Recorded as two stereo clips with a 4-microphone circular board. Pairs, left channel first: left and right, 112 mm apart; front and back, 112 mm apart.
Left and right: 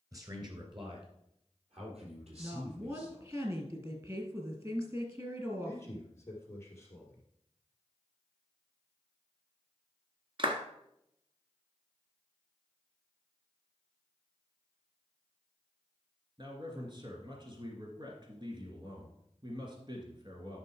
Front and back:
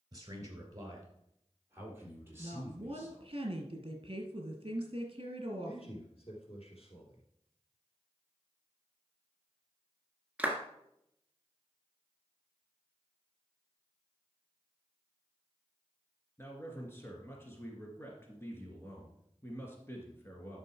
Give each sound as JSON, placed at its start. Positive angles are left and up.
{"t": 0.1, "sound": "a man speaking", "azimuth_deg": -140, "distance_m": 2.0}
{"t": 2.4, "sound": "a woman speaking", "azimuth_deg": -145, "distance_m": 2.5}
{"t": 5.6, "sound": "a man speaking", "azimuth_deg": 25, "distance_m": 3.0}
{"t": 10.4, "sound": "a clap", "azimuth_deg": -105, "distance_m": 1.4}
{"t": 16.4, "sound": "a man speaking", "azimuth_deg": -60, "distance_m": 2.5}